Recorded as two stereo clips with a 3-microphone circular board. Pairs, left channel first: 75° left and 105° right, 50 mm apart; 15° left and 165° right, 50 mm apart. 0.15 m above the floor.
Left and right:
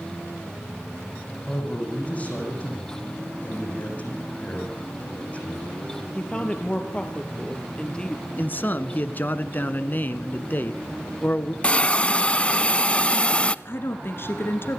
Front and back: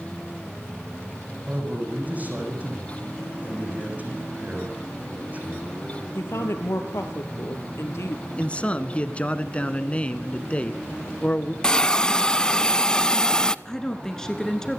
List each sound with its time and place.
1.5 s a man speaking: 135° left, 7.5 m
6.2 s a woman speaking: 5° left, 3 m
8.4 s a man speaking: 65° left, 1.5 m
11.6 s a hiss: 60° left, 0.5 m
13.7 s a woman speaking: 90° left, 1.6 m